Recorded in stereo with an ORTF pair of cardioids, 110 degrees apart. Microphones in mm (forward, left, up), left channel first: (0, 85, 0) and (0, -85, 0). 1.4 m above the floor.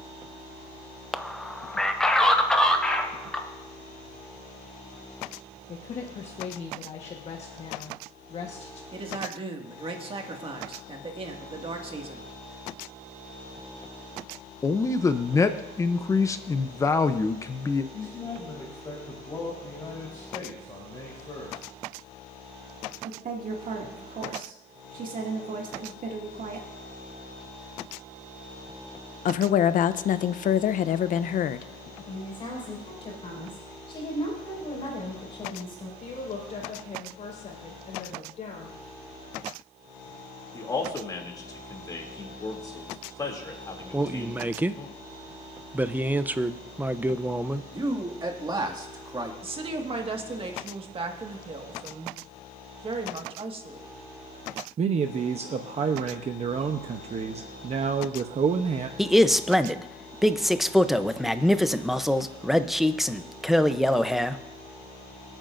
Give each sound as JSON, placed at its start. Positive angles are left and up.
{"t": 1.1, "sound": "a man speaking", "azimuth_deg": 0, "distance_m": 0.7}
{"t": 5.7, "sound": "a woman speaking", "azimuth_deg": 40, "distance_m": 1.4}
{"t": 8.9, "sound": "a man speaking", "azimuth_deg": -30, "distance_m": 2.0}
{"t": 14.6, "sound": "a man speaking", "azimuth_deg": 20, "distance_m": 0.7}
{"t": 17.9, "sound": "a man speaking", "azimuth_deg": 20, "distance_m": 4.0}
{"t": 23.0, "sound": "a woman speaking", "azimuth_deg": -50, "distance_m": 2.5}
{"t": 29.2, "sound": "a woman speaking", "azimuth_deg": 50, "distance_m": 0.7}
{"t": 32.1, "sound": "a woman speaking", "azimuth_deg": 30, "distance_m": 5.5}
{"t": 36.0, "sound": "a woman speaking", "azimuth_deg": 45, "distance_m": 4.5}
{"t": 40.5, "sound": "a man speaking", "azimuth_deg": 20, "distance_m": 3.0}
{"t": 43.9, "sound": "a man speaking", "azimuth_deg": -10, "distance_m": 0.6}
{"t": 47.7, "sound": "a man speaking", "azimuth_deg": -25, "distance_m": 2.0}
{"t": 49.4, "sound": "a woman speaking", "azimuth_deg": -30, "distance_m": 1.7}
{"t": 54.8, "sound": "a man speaking", "azimuth_deg": -40, "distance_m": 0.8}
{"t": 59.0, "sound": "a man speaking", "azimuth_deg": 0, "distance_m": 0.7}